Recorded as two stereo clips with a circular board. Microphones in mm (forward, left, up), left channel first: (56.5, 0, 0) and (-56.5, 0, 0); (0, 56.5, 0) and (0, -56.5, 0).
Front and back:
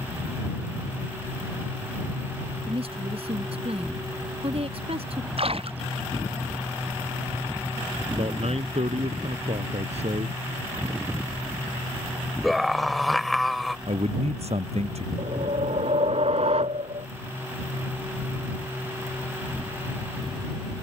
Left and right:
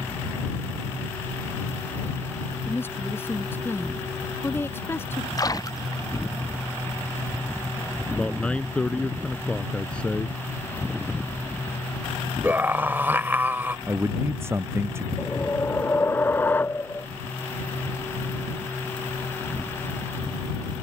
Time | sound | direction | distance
2.7 | a woman speaking | 160° left | ?
5.4 | a splash | 150° left | ?
8.1 | a man speaking | 170° left | ?
12.4 | a scream | 90° right | ?
13.9 | a man speaking | 155° right | ?
15.2 | a whoosh | 160° left | ?